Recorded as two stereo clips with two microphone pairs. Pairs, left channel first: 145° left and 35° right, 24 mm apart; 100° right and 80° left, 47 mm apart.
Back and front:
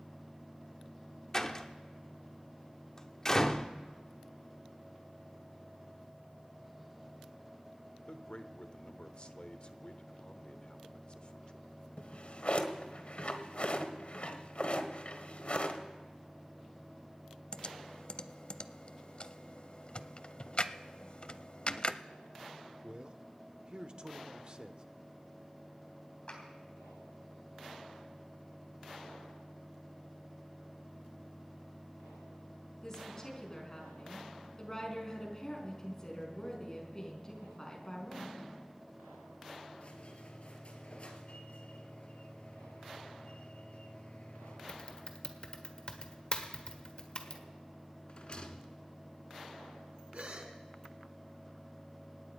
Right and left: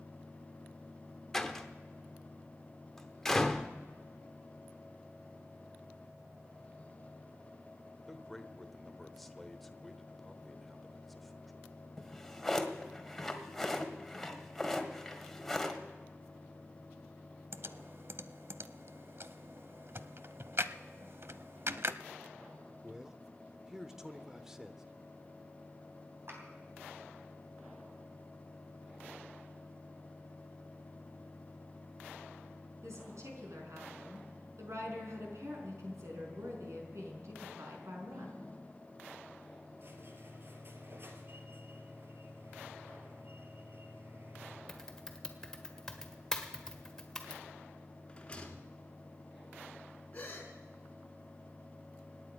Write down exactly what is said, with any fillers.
Been great with the number of slaves who waited upon the inhabitants of Well, here's twenty-five cents. This particular happening, the writer had apparently considered worthy of being typified by women.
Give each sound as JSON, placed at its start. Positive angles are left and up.
{"t": 1.3, "sound": "a door slam", "azimuth_deg": -175, "distance_m": 0.9}
{"t": 8.1, "sound": "a man speaking", "azimuth_deg": 170, "distance_m": 1.0}
{"t": 12.0, "sound": "a drawer", "azimuth_deg": 175, "distance_m": 1.4}
{"t": 17.5, "sound": "typing on a keyboard", "azimuth_deg": 105, "distance_m": 0.6}
{"t": 22.8, "sound": "a man speaking", "azimuth_deg": 0, "distance_m": 0.9}
{"t": 26.3, "sound": "a clap", "azimuth_deg": 105, "distance_m": 3.5}
{"t": 32.8, "sound": "a woman speaking", "azimuth_deg": 80, "distance_m": 5.0}
{"t": 39.8, "sound": "a squeak", "azimuth_deg": 115, "distance_m": 2.0}
{"t": 44.7, "sound": "typing on a keyboard", "azimuth_deg": 180, "distance_m": 1.5}
{"t": 48.1, "sound": "a rattle", "azimuth_deg": -170, "distance_m": 1.8}
{"t": 50.1, "sound": "a gasp", "azimuth_deg": -45, "distance_m": 4.0}